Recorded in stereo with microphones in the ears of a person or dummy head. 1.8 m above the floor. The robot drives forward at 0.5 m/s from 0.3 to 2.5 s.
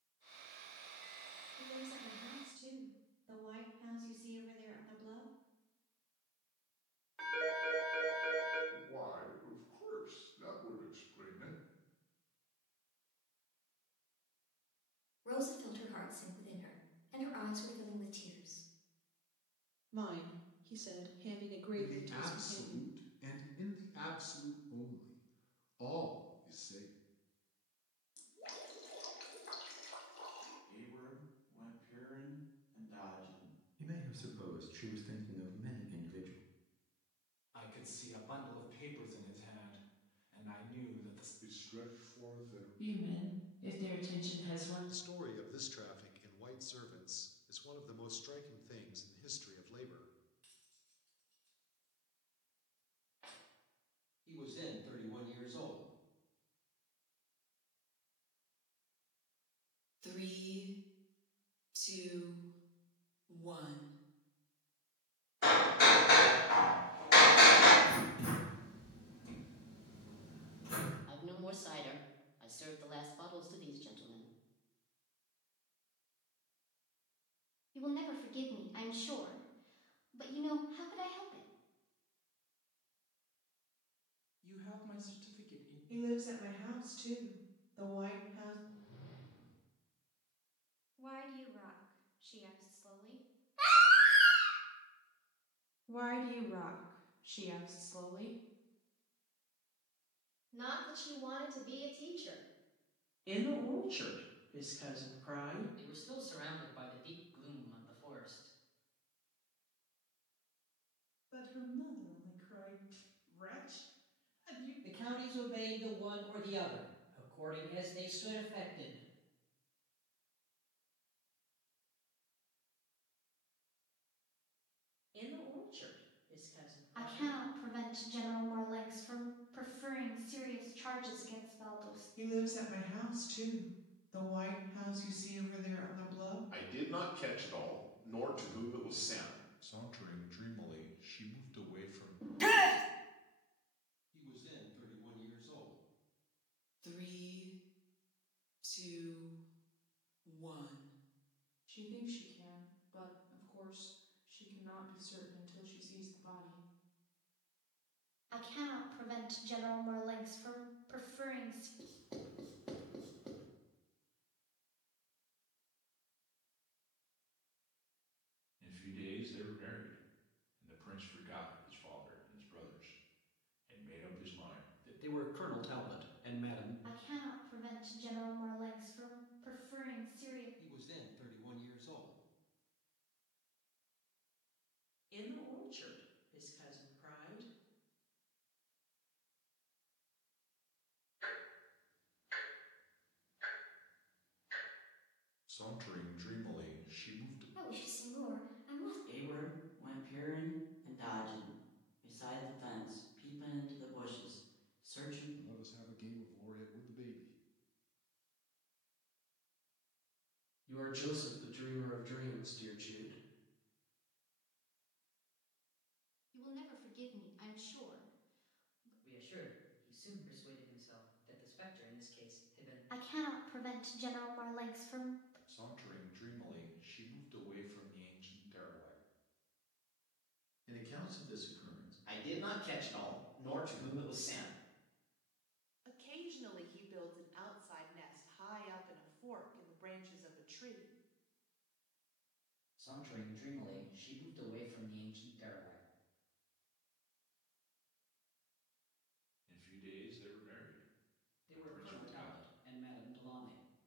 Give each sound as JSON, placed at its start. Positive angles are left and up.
{"t": 1.6, "sound": "a woman speaking", "side_deg": -60, "distance_m": 0.6}
{"t": 7.2, "sound": "a phone ringing", "side_deg": 0, "distance_m": 1.4}
{"t": 8.7, "sound": "a man speaking", "side_deg": 25, "distance_m": 1.4}
{"t": 15.2, "sound": "a woman speaking", "side_deg": 60, "distance_m": 1.1}
{"t": 19.9, "sound": "a woman speaking", "side_deg": -55, "distance_m": 0.5}
{"t": 21.8, "sound": "a man speaking", "side_deg": 60, "distance_m": 0.8}
{"t": 28.2, "sound": "dripping", "side_deg": 55, "distance_m": 0.9}
{"t": 30.7, "sound": "a man speaking", "side_deg": 50, "distance_m": 1.6}
{"t": 33.8, "sound": "a man speaking", "side_deg": -60, "distance_m": 0.7}
{"t": 37.5, "sound": "a man speaking", "side_deg": 55, "distance_m": 1.0}
{"t": 41.4, "sound": "a man speaking", "side_deg": -25, "distance_m": 0.6}
{"t": 42.8, "sound": "a woman speaking", "side_deg": 75, "distance_m": 1.8}
{"t": 44.9, "sound": "a man speaking", "side_deg": 75, "distance_m": 0.5}
{"t": 50.4, "sound": "keys jangling", "side_deg": -10, "distance_m": 1.7}
{"t": 54.3, "sound": "a man speaking", "side_deg": 30, "distance_m": 2.0}
{"t": 60.0, "sound": "a woman speaking", "side_deg": -15, "distance_m": 0.8}
{"t": 65.4, "sound": "hammering", "side_deg": 55, "distance_m": 0.9}
{"t": 67.8, "sound": "writing", "side_deg": 55, "distance_m": 2.0}
{"t": 71.1, "sound": "a woman speaking", "side_deg": 5, "distance_m": 0.7}
{"t": 77.8, "sound": "a woman speaking", "side_deg": 25, "distance_m": 0.9}
{"t": 84.4, "sound": "a woman speaking", "side_deg": 50, "distance_m": 0.8}
{"t": 85.9, "sound": "a woman speaking", "side_deg": -25, "distance_m": 1.0}
{"t": 88.7, "sound": "a whoosh", "side_deg": 75, "distance_m": 0.6}
{"t": 91.0, "sound": "a woman speaking", "side_deg": 0, "distance_m": 0.9}
{"t": 93.6, "sound": "a baby crying", "side_deg": -5, "distance_m": 1.9}
{"t": 95.9, "sound": "a woman speaking", "side_deg": 15, "distance_m": 0.5}
{"t": 100.5, "sound": "a woman speaking", "side_deg": -10, "distance_m": 1.9}
{"t": 103.3, "sound": "a woman speaking", "side_deg": 0, "distance_m": 0.9}
{"t": 105.8, "sound": "a man speaking", "side_deg": 5, "distance_m": 1.9}
{"t": 111.3, "sound": "a woman speaking", "side_deg": 70, "distance_m": 1.7}
{"t": 114.8, "sound": "a man speaking", "side_deg": -45, "distance_m": 0.8}
{"t": 125.1, "sound": "a woman speaking", "side_deg": -30, "distance_m": 0.8}
{"t": 127.0, "sound": "a woman speaking", "side_deg": 0, "distance_m": 0.9}
{"t": 132.2, "sound": "a woman speaking", "side_deg": 70, "distance_m": 1.7}
{"t": 136.5, "sound": "a man speaking", "side_deg": 10, "distance_m": 1.1}
{"t": 139.6, "sound": "a man speaking", "side_deg": 60, "distance_m": 0.7}
{"t": 142.2, "sound": "a shout", "side_deg": 0, "distance_m": 0.6}
{"t": 144.1, "sound": "a man speaking", "side_deg": 70, "distance_m": 1.7}
{"t": 146.8, "sound": "a woman speaking", "side_deg": 25, "distance_m": 0.8}
{"t": 151.7, "sound": "a woman speaking", "side_deg": 70, "distance_m": 1.9}
{"t": 158.3, "sound": "a woman speaking", "side_deg": -70, "distance_m": 0.6}
{"t": 161.8, "sound": "writing", "side_deg": 0, "distance_m": 0.6}
{"t": 168.6, "sound": "a man speaking", "side_deg": -10, "distance_m": 1.8}
{"t": 175.0, "sound": "a man speaking", "side_deg": 70, "distance_m": 0.8}
{"t": 176.8, "sound": "a woman speaking", "side_deg": -25, "distance_m": 0.8}
{"t": 180.6, "sound": "a man speaking", "side_deg": 60, "distance_m": 0.9}
{"t": 185.1, "sound": "a woman speaking", "side_deg": 60, "distance_m": 1.3}
{"t": 191.2, "sound": "ticking", "side_deg": 10, "distance_m": 1.6}
{"t": 195.5, "sound": "a man speaking", "side_deg": 75, "distance_m": 0.9}
{"t": 197.6, "sound": "a woman speaking", "side_deg": 50, "distance_m": 1.4}
{"t": 199.1, "sound": "a man speaking", "side_deg": 55, "distance_m": 1.5}
{"t": 205.4, "sound": "a man speaking", "side_deg": 40, "distance_m": 0.5}
{"t": 210.7, "sound": "a man speaking", "side_deg": 70, "distance_m": 1.9}
{"t": 216.3, "sound": "a woman speaking", "side_deg": 65, "distance_m": 1.1}
{"t": 219.0, "sound": "a man speaking", "side_deg": 45, "distance_m": 2.0}
{"t": 222.9, "sound": "a woman speaking", "side_deg": 15, "distance_m": 0.6}
{"t": 225.5, "sound": "a man speaking", "side_deg": 40, "distance_m": 0.8}
{"t": 230.7, "sound": "a man speaking", "side_deg": 85, "distance_m": 1.4}
{"t": 232.1, "sound": "a man speaking", "side_deg": 45, "distance_m": 1.0}
{"t": 235.8, "sound": "a woman speaking", "side_deg": -40, "distance_m": 0.6}
{"t": 242.8, "sound": "a man speaking", "side_deg": 40, "distance_m": 2.0}
{"t": 249.5, "sound": "a man speaking", "side_deg": 0, "distance_m": 1.3}
{"t": 251.5, "sound": "a man speaking", "side_deg": 65, "distance_m": 1.8}